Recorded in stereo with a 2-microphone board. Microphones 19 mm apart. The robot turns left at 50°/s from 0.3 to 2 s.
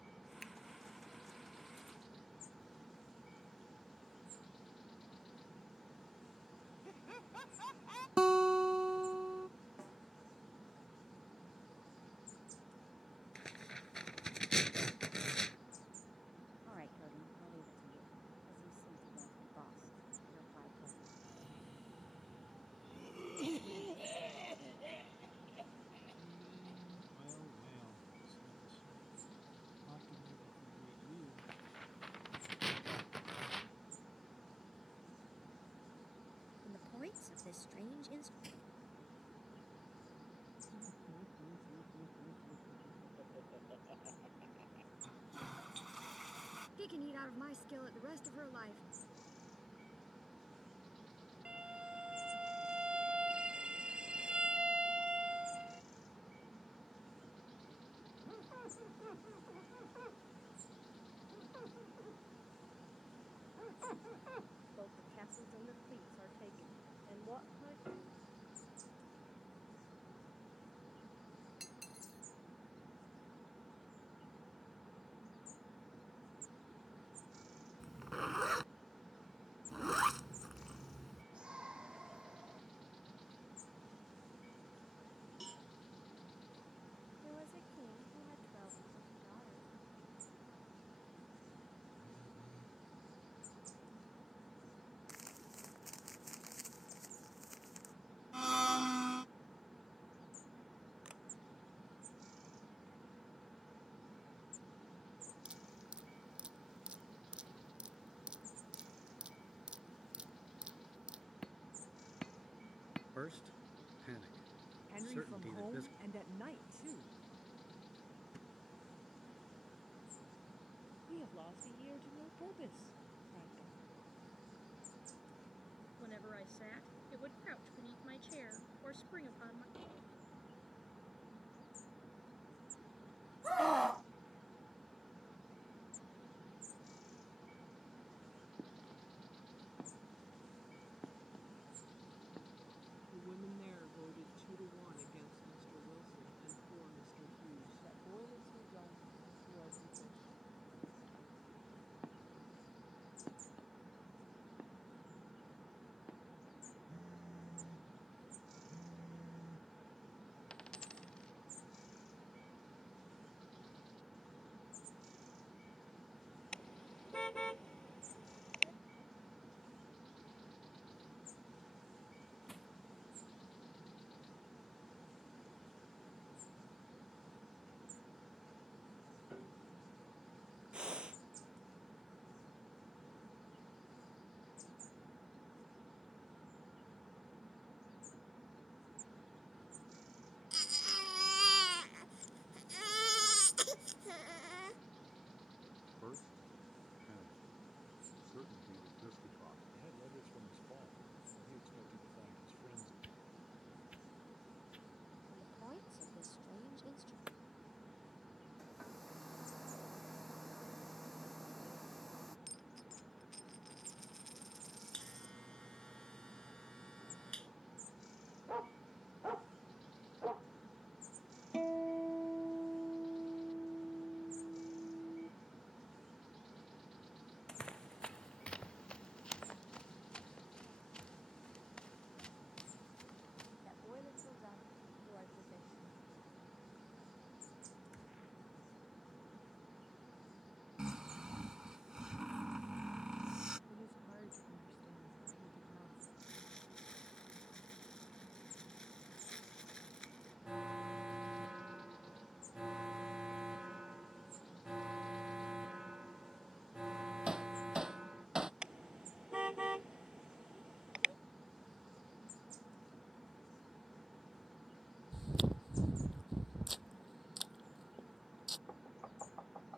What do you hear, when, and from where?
0.4 s a finger snap: 35° left (ahead or behind); by 0.5 s 40° left (ahead or behind)
6.8 s laughter: 40° left (ahead or behind)
8.2 s a guitar: 55° right (ahead or behind)
9.8 s a snare drum: 10° left (ahead or behind)
13.3 s tearing paper: 35° left (ahead or behind)
16.6 s a woman speaking: 55° right (ahead or behind)
21.2 s a cough: 15° left (ahead or behind)
27.1 s a man speaking: 20° left (ahead or behind)
31.4 s tearing paper: 10° left (ahead or behind)
36.6 s a woman speaking: 10° right (ahead or behind)
38.4 s crushing: 20° right (ahead or behind)
40.7 s laughter: 75° right (ahead or behind)
45.0 s a toilet flushing: 5° left (ahead or behind)
46.8 s a woman speaking: 40° right (ahead or behind)
51.5 s a violin: 75° right (ahead or behind)
58.3 s a squeak: 30° right (ahead or behind)
64.8 s a woman speaking: 55° right (ahead or behind)
67.8 s a piano: 45° right (ahead or behind)
71.6 s cutlery clinking: 10° right (ahead or behind)
77.8 s a zipper: 5° right (ahead or behind)
81.3 s a shout: 80° right
85.4 s a cowbell: 10° right (ahead or behind)
87.2 s a woman speaking: 25° right (ahead or behind)
92.0 s a phone buzzing: 65° left (ahead or behind)
95.1 s crumpling: 5° left (ahead or behind)
98.3 s a blender: 25° right (ahead or behind)
101.0 s a camera shutter: 80° right
105.5 s dripping: 80° right
111.4 s hammering: 25° left (ahead or behind)
113.2 s a man speaking: 35° right (ahead or behind)
114.9 s a woman speaking: 45° right (ahead or behind)
118.3 s a thud: 15° left (ahead or behind)
121.1 s a woman speaking: 20° left (ahead or behind)
126.0 s a woman speaking: 45° left (ahead or behind)
129.8 s dishes clattering: 30° right (ahead or behind)
133.4 s a scream: centre (ahead or behind)
138.6 s footsteps: 10° left (ahead or behind); by 142.5 s 20° left (ahead or behind)
143.1 s a woman speaking: 35° right (ahead or behind)
147.8 s a woman speaking: 40° left (ahead or behind)
150.8 s footsteps: 30° right (ahead or behind); by 156.6 s 75° right (ahead or behind)
156.9 s a phone buzzing: 40° right (ahead or behind)
160.5 s a dropped coin: 60° left (ahead or behind)
166.5 s a car horn: 60° left (ahead or behind)
172.5 s crushing: 5° left (ahead or behind)
179.3 s a piano: 80° right
180.7 s breathing: 75° right (ahead or behind)
190.5 s a baby crying: 25° right (ahead or behind)
196.0 s a man speaking: 40° right (ahead or behind)
199.7 s a man speaking: 55° right (ahead or behind)
203.0 s a whoosh: 85° right
205.3 s a woman speaking: 10° left (ahead or behind)
207.3 s hammering: 85° right
208.6 s a hair dryer: 15° left (ahead or behind)
212.5 s a dropped coin: 10° left (ahead or behind)
214.9 s a buzzer: 55° left (ahead or behind)
218.5 s a dog barking: 75° right (ahead or behind)
221.5 s a guitar: 15° right (ahead or behind)
227.5 s running footsteps: 40° left (ahead or behind); by 233.5 s 60° left (ahead or behind)
233.6 s a woman speaking: 35° right (ahead or behind)
237.9 s a gunshot: 30° right (ahead or behind)
240.8 s snoring: 50° right (ahead or behind)
243.7 s a woman speaking: 10° right (ahead or behind)
246.2 s crumpling: 50° left (ahead or behind)
250.4 s an alarm: 50° right (ahead or behind)
257.3 s hammering: 50° right (ahead or behind)
258.6 s a car horn: 70° right (ahead or behind)
265.1 s chewing: 10° right (ahead or behind)
268.7 s knocking: 20° right (ahead or behind)